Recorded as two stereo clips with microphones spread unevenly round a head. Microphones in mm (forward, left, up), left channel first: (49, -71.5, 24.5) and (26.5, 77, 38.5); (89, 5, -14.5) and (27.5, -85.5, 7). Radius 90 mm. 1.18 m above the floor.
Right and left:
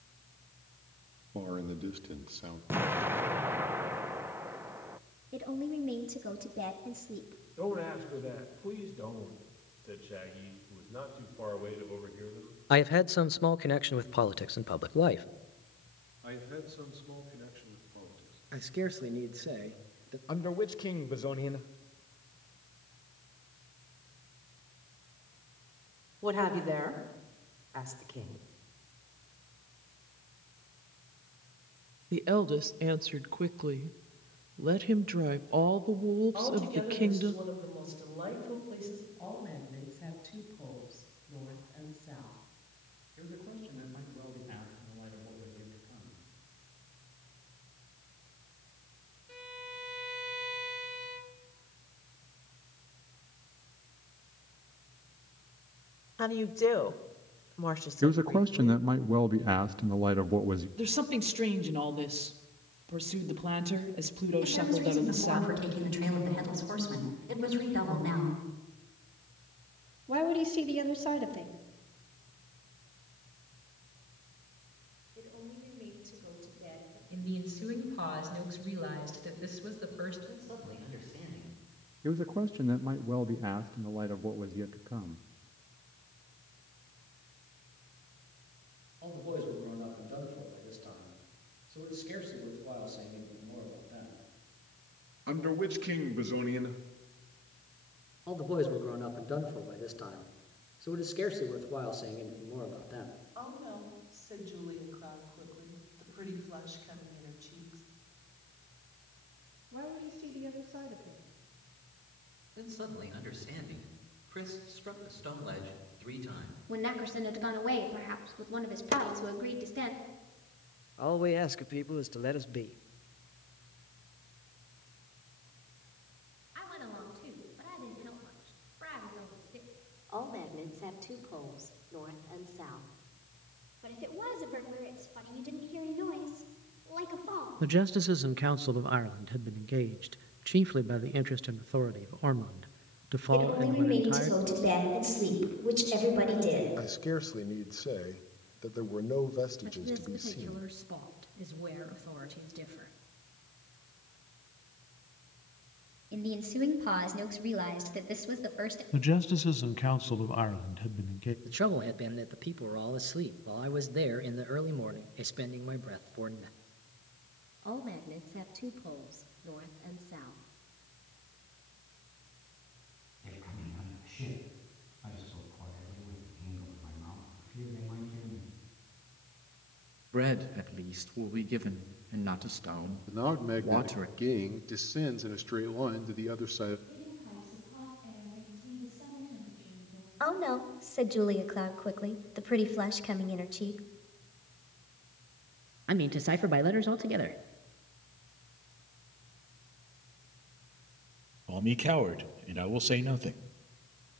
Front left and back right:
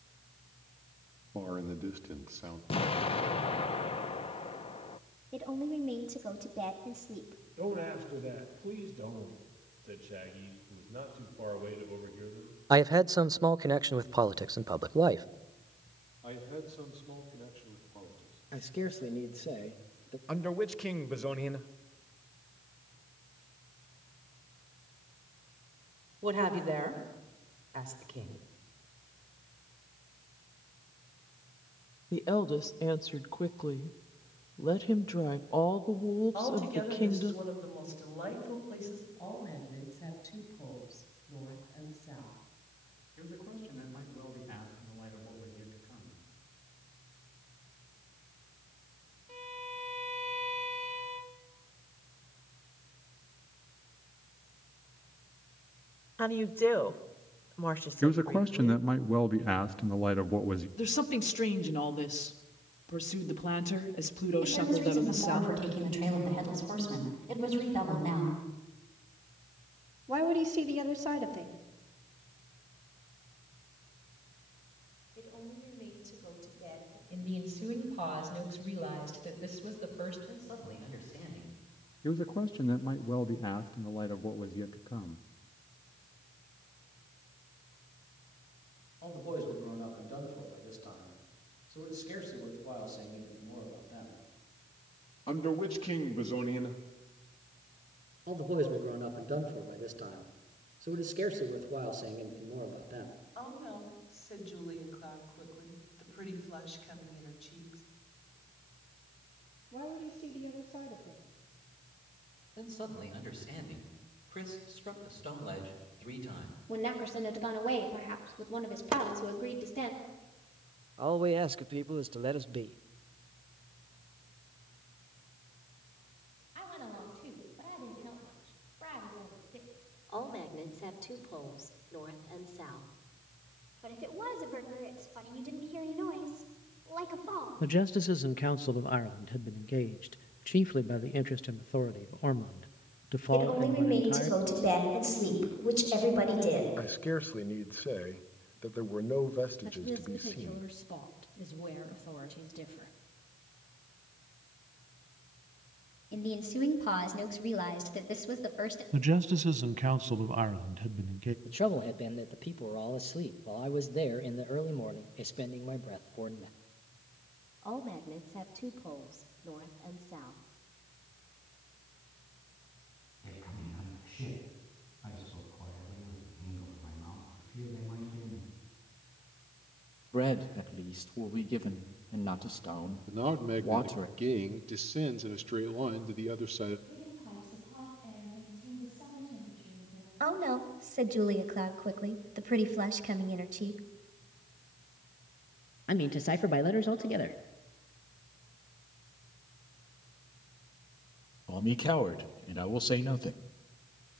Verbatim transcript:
Far in the distance, sound. It only remained to go to bed and sleep. Don't ask her that. Please don't, said Shaggy, who was not too far away to overhear them. I have had some small connection with politics and public life. I have had some small connection with politics. I scarcely need say that... Under which king, Bezonian? What have you there? Asked the king. The eldest answered quickly, let him drive all the wolves Altogether, of the kingdom. This is one of the most delightful places. All mandates have two poles, north and south. Here's a question that might well be asked in the light of what was yet to come. How do you do? Marcia said. Here's a question that might well be asked in the light of what was... There's something strange in all this, pursued the planter as Pluto shuffled out of the south. For taking the trail of the Headless Horseman, it was redoubled now. Why would he see the other side of things? It only remained to go to bed. In the ensuing pause, Noakes realized that this was the first and lovely understanding. Here's a question that might well be asked in the light of what was yet to come. All the boys were grown up and done for by this time, so it is scarcely worthwhile saying anything more about them. Under which king, Bezonian? All the boys were grown up and done for by this time, so it is scarcely worthwhile saying anything more about them. Oh no, said Julia Cloud quickly, the pretty flush coming in her cheeks. Why would he see the other side of things? Then suddenly understanding, Chris struck the stone ledge three times. When Nackerson had gone away, perhaps, with one of his pals who agreed to stand. All we ask of people is to let us be. I went along too, but I didn't help much, for I was only six. All magnets have two poles, north and south. But if it was a burglar, it's funny you didn't hear any noise, like a fall. The Justices and Council of Ireland had been engaged, chiefly by the interest and authority of Ormond, to fall. It only remained to go to bed and sleep, which everybody did. I scarcely need say that there were no vestiges to be seen. This particular spot is where authorities differ. In the ensuing pause, Noakes realized that this was the first... The Justices and Council of Ireland had been engaged. The trouble had been that the people were all asleep, while I was there in the early morning, expending my breath for night. All magnets have two poles, north and south. They're coming out of the ship. I spoke quietly with a tingle in my mouth for fear they might hear me. Bread, at least, will be given, and not a stone. The non-magnetic gang descends in a straight line to the other side. Oh no, said Julia Cloud quickly, the pretty flush coming in her cheek. I mean to cipher by letters altogether. Call me coward, and I will say nothing.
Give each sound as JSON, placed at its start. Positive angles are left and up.
{"t": 1.3, "sound": "a man speaking", "azimuth_deg": 160, "distance_m": 1.1}
{"t": 2.7, "sound": "an explosion", "azimuth_deg": 20, "distance_m": 0.6}
{"t": 5.3, "sound": "a woman speaking", "azimuth_deg": 140, "distance_m": 2.0}
{"t": 7.6, "sound": "a man speaking", "azimuth_deg": 180, "distance_m": 2.5}
{"t": 12.7, "sound": "a man speaking", "azimuth_deg": -65, "distance_m": 0.5}
{"t": 16.2, "sound": "a man speaking", "azimuth_deg": 120, "distance_m": 3.5}
{"t": 18.5, "sound": "a man speaking", "azimuth_deg": 100, "distance_m": 1.4}
{"t": 20.3, "sound": "a man speaking", "azimuth_deg": -25, "distance_m": 1.0}
{"t": 26.2, "sound": "a woman speaking", "azimuth_deg": 175, "distance_m": 2.5}
{"t": 32.1, "sound": "a woman speaking", "azimuth_deg": 110, "distance_m": 0.6}
{"t": 36.3, "sound": "a woman speaking", "azimuth_deg": 45, "distance_m": 7.0}
{"t": 39.2, "sound": "a woman speaking", "azimuth_deg": 0, "distance_m": 7.5}
{"t": 43.2, "sound": "a man speaking", "azimuth_deg": 55, "distance_m": 6.0}
{"t": 49.3, "sound": "a violin", "azimuth_deg": 145, "distance_m": 1.5}
{"t": 56.2, "sound": "a woman speaking", "azimuth_deg": -15, "distance_m": 1.2}
{"t": 58.0, "sound": "a man speaking", "azimuth_deg": 95, "distance_m": 0.6}
{"t": 60.8, "sound": "a woman speaking", "azimuth_deg": 50, "distance_m": 1.7}
{"t": 64.4, "sound": "a woman speaking", "azimuth_deg": 120, "distance_m": 6.5}
{"t": 70.1, "sound": "a woman speaking", "azimuth_deg": 160, "distance_m": 2.0}
{"t": 75.2, "sound": "a woman speaking", "azimuth_deg": 65, "distance_m": 6.5}
{"t": 77.1, "sound": "a woman speaking", "azimuth_deg": 115, "distance_m": 6.5}
{"t": 80.3, "sound": "a man speaking", "azimuth_deg": 50, "distance_m": 4.5}
{"t": 82.0, "sound": "a man speaking", "azimuth_deg": 35, "distance_m": 0.8}
{"t": 89.0, "sound": "a man speaking", "azimuth_deg": 70, "distance_m": 6.5}
{"t": 95.3, "sound": "a man speaking", "azimuth_deg": 120, "distance_m": 2.0}
{"t": 98.3, "sound": "a man speaking", "azimuth_deg": -170, "distance_m": 3.0}
{"t": 103.3, "sound": "a woman speaking", "azimuth_deg": 30, "distance_m": 6.5}
{"t": 109.7, "sound": "a woman speaking", "azimuth_deg": 115, "distance_m": 2.5}
{"t": 112.6, "sound": "a man speaking", "azimuth_deg": 90, "distance_m": 4.5}
{"t": 116.7, "sound": "a woman speaking", "azimuth_deg": 110, "distance_m": 3.0}
{"t": 118.9, "sound": "chopping", "azimuth_deg": 150, "distance_m": 2.0}
{"t": 121.0, "sound": "a man speaking", "azimuth_deg": -80, "distance_m": 0.5}
{"t": 126.5, "sound": "a woman speaking", "azimuth_deg": 120, "distance_m": 5.5}
{"t": 130.1, "sound": "a woman speaking", "azimuth_deg": 25, "distance_m": 3.5}
{"t": 133.8, "sound": "a woman speaking", "azimuth_deg": 150, "distance_m": 3.5}
{"t": 137.6, "sound": "a man speaking", "azimuth_deg": 90, "distance_m": 0.5}
{"t": 143.3, "sound": "a woman speaking", "azimuth_deg": 60, "distance_m": 6.0}
{"t": 146.8, "sound": "a man speaking", "azimuth_deg": -15, "distance_m": 1.1}
{"t": 149.6, "sound": "a woman speaking", "azimuth_deg": 90, "distance_m": 1.8}
{"t": 156.1, "sound": "a woman speaking", "azimuth_deg": 70, "distance_m": 2.5}
{"t": 158.9, "sound": "a man speaking", "azimuth_deg": -120, "distance_m": 0.8}
{"t": 161.4, "sound": "a man speaking", "azimuth_deg": 110, "distance_m": 0.8}
{"t": 167.6, "sound": "a woman speaking", "azimuth_deg": 135, "distance_m": 2.0}
{"t": 173.2, "sound": "a man speaking", "azimuth_deg": 5, "distance_m": 7.5}
{"t": 180.1, "sound": "a man speaking", "azimuth_deg": 110, "distance_m": 1.1}
{"t": 183.1, "sound": "a man speaking", "azimuth_deg": 175, "distance_m": 0.9}
{"t": 186.9, "sound": "a woman speaking", "azimuth_deg": 80, "distance_m": 7.5}
{"t": 190.2, "sound": "a woman speaking", "azimuth_deg": -170, "distance_m": 1.7}
{"t": 195.9, "sound": "a man speaking", "azimuth_deg": 85, "distance_m": 0.6}
{"t": 201.5, "sound": "a man speaking", "azimuth_deg": 70, "distance_m": 0.8}